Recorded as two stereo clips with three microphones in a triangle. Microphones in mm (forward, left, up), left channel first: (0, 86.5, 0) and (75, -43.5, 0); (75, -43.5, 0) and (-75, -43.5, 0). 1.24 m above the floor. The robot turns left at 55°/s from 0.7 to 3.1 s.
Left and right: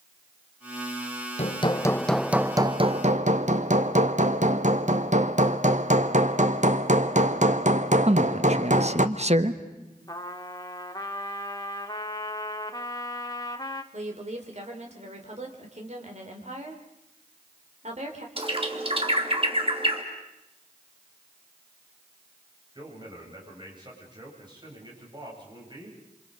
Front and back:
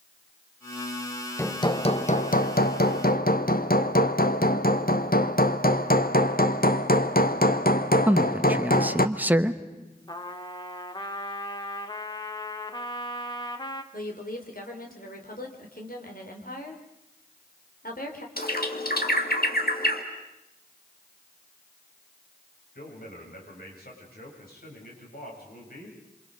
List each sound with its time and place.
1.4 s hammering: 75° left, 0.9 m; by 9.1 s 20° right, 0.9 m
8.1 s a man speaking: 100° right, 1.1 m
10.1 s a trumpet: 55° left, 1.5 m
13.9 s a woman speaking: 20° right, 4 m
18.4 s a bird: 5° right, 2 m
22.8 s a man speaking: straight ahead, 8 m